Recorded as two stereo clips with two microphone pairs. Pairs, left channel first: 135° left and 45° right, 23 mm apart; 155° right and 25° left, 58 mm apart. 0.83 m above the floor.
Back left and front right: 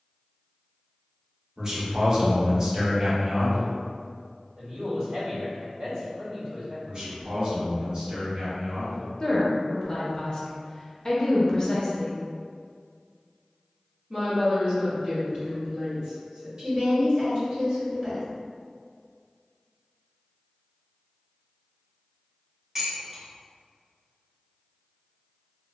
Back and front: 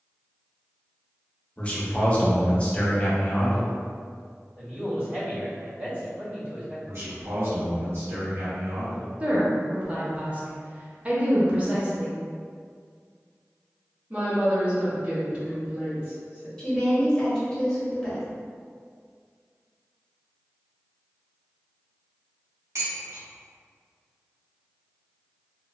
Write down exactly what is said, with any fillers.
Mercer paused a moment, staring at me oddly. The mule was heavier, then sprinting to his back. Mercer paused a moment, staring at me oddly. "Sir," replied Bosc, "I knew precisely." "My mother is not given to complaints," said she bandies adjectives with the best.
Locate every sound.
1.6 s a man speaking: 95° right, 0.7 m
4.6 s a man speaking: 25° right, 1.4 m
6.8 s a man speaking: straight ahead, 1.1 m
9.2 s a woman speaking: 80° left, 0.6 m
14.1 s a woman speaking: 30° right, 1.2 m
16.6 s a woman speaking: 85° right, 1.0 m
22.8 s dishes clattering: 25° left, 1.2 m